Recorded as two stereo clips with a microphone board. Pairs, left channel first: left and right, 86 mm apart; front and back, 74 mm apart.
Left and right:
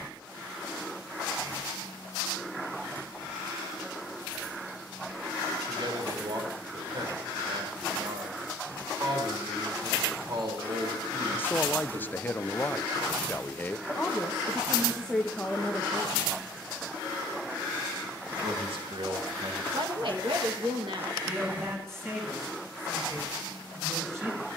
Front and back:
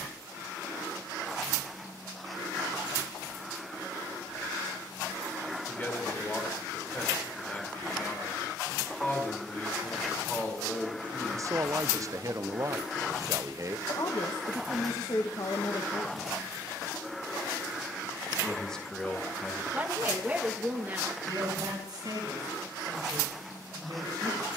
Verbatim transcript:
So Elijah's the head on the right. Shall we head? Oh, yes. It became necessary to call another person. With his grill. By the way, where is Will now? Will that say?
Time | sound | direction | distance
5.7 | a man speaking | 65° right | 4 m
11.3 | a man speaking | 155° left | 0.6 m
13.9 | a woman speaking | 10° left | 1.8 m
18.4 | a man speaking | 80° right | 1.9 m
19.7 | a woman speaking | 115° right | 2.0 m
21.2 | a man speaking | 150° right | 8.5 m